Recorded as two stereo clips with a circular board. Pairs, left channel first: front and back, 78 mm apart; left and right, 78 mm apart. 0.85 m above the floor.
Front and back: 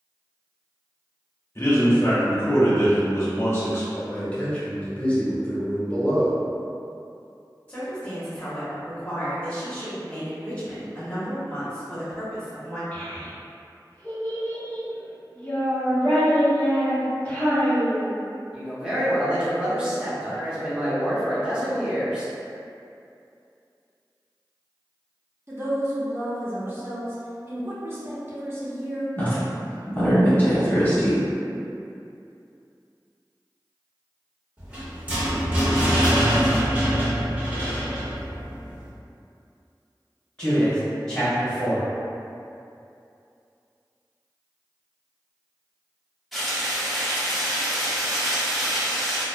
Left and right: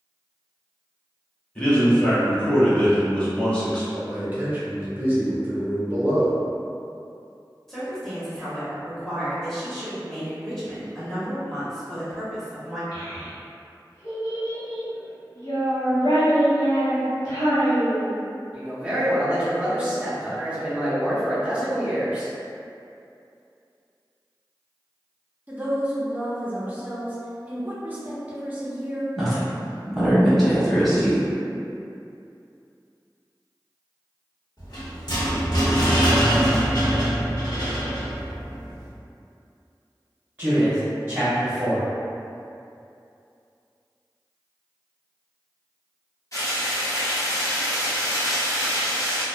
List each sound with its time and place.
1.6 s a man speaking: 20° left, 0.8 m
3.9 s a man speaking: 55° right, 0.7 m
7.7 s a woman speaking: 15° left, 0.8 m
12.9 s a child speaking: 70° left, 1.1 m
18.5 s a man speaking: 130° right, 0.7 m
25.5 s a woman speaking: 145° right, 0.6 m
29.2 s a woman speaking: 5° right, 0.9 m
34.6 s a rattle: 110° left, 0.8 m
40.4 s a man speaking: 65° right, 1.0 m
46.3 s frying: 90° left, 0.7 m